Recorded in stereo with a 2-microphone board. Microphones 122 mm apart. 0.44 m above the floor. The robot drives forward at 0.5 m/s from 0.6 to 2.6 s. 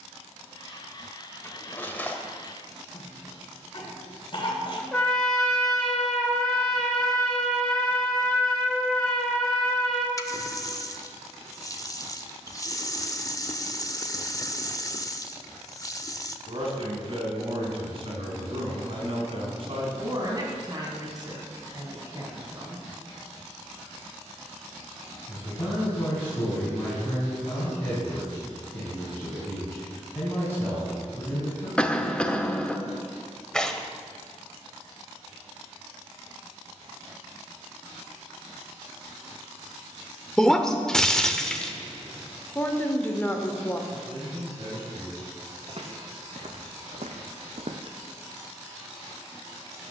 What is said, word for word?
Wrestling fed Maury to the center of the room. I knelt down beside her. Or next time we sit and we can't come. At the time of my story, my friend Tom Edwards came to the beach, and myself were in the Whoops! Fortune did not reply.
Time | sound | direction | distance
1.4 | cutlery clinking | 20° left (ahead or behind) | 0.9 m
2.9 | a cough | 45° left (ahead or behind) | 1.9 m
4.9 | a trumpet | 5° left (ahead or behind) | 1.6 m
10.2 | a running tap | 30° left (ahead or behind) | 0.6 m
16.5 | a man speaking | 50° right (ahead or behind) | 3 m
20.0 | a woman speaking | 35° right (ahead or behind) | 3 m
25.3 | a man speaking | 20° left (ahead or behind) | 3.5 m
31.8 | a cough | 10° left (ahead or behind) | 0.7 m
33.5 | tearing paper | 5° left (ahead or behind) | 0.8 m
40.4 | breaking glass | 5° left (ahead or behind) | 0.7 m
42.5 | a woman speaking | 15° left (ahead or behind) | 1.1 m
43.9 | a man speaking | 55° right (ahead or behind) | 3.5 m
45.7 | footsteps | 55° right (ahead or behind) | 2.5 m